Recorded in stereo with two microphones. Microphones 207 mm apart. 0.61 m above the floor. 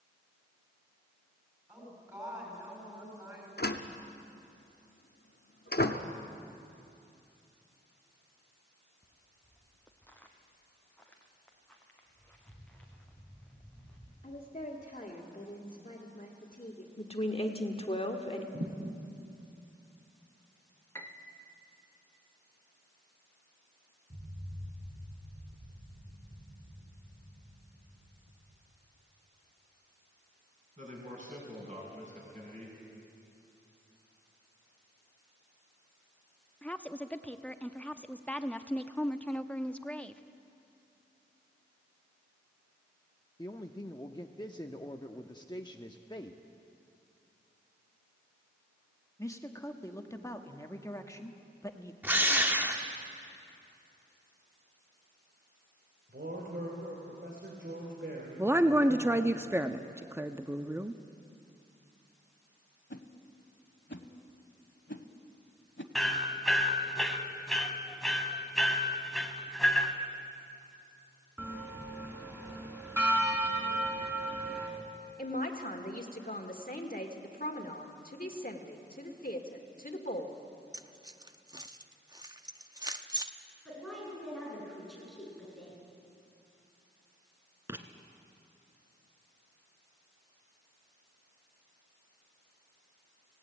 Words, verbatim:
I was very tired, but in spite of my fatigue... Between eighteen twelve and... Nothing more simple, Doctor Kennedy. Perhaps it was a good paper, and perhaps it was bad enough to make Homer turn over in his grave. The only thing that will get this into orbit with the station is fate. Mister Copley looked about in every direction, but he... Well, I'm going to try the experiment, declared the Blue Room. In my time, we used to go on the same day to the promenade, to the assembly, to the theatre, to the ball. But why did that other creature keep the thing?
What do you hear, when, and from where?
1.7 s a woman speaking: 15° right (ahead or behind), 6.5 m
3.6 s a door slam: 55° left (ahead or behind), 0.9 m
9.0 s footsteps: 10° left (ahead or behind), 1.3 m; by 14.1 s 5° left (ahead or behind), 4.5 m
14.2 s a woman speaking: 40° left (ahead or behind), 1.9 m
17.0 s a woman speaking: 30° left (ahead or behind), 1.4 m
18.5 s a thud: 45° right (ahead or behind), 5 m
20.9 s a piano: 10° left (ahead or behind), 1.0 m
24.1 s an explosion: 25° right (ahead or behind), 9.5 m
30.8 s a man speaking: 40° right (ahead or behind), 6.5 m
36.6 s a woman speaking: 5° left (ahead or behind), 0.6 m
43.4 s a man speaking: 20° left (ahead or behind), 0.7 m
49.2 s a man speaking: 15° left (ahead or behind), 1.1 m
52.0 s a drill: 10° right (ahead or behind), 1.3 m
56.1 s a man speaking: 70° right (ahead or behind), 2.5 m
58.4 s a woman speaking: 15° right (ahead or behind), 0.5 m
62.9 s a whoosh: 70° left (ahead or behind), 1.1 m
66.0 s hammering: centre (ahead or behind), 1.3 m
71.4 s a bell: 10° right (ahead or behind), 3.5 m
75.2 s a man speaking: 45° left (ahead or behind), 1.5 m
80.7 s keys jangling: 20° right (ahead or behind), 0.6 m
83.7 s a woman speaking: centre (ahead or behind), 7.5 m
87.7 s writing: 15° right (ahead or behind), 1.1 m